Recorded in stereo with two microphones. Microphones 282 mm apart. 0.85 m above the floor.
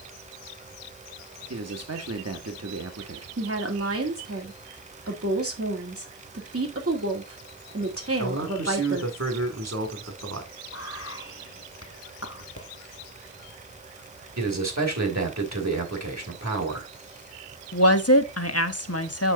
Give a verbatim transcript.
He is especially adapted to the application. He had a lion's head, a bull's horns, the feet of a wolf, and the tail of a viper. I will not pursue the further result of the thought. It is especially adapted to the application of power. Was it? I asked myself.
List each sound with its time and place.
1.5 s a man speaking: 65° right (ahead or behind), 1.1 m
3.4 s a woman speaking: 55° right (ahead or behind), 2.5 m
8.2 s a man speaking: 70° right (ahead or behind), 2.5 m
10.7 s whispering: 55° left (ahead or behind), 1.7 m
14.4 s a man speaking: 75° right (ahead or behind), 3 m
17.7 s a woman speaking: 60° left (ahead or behind), 0.9 m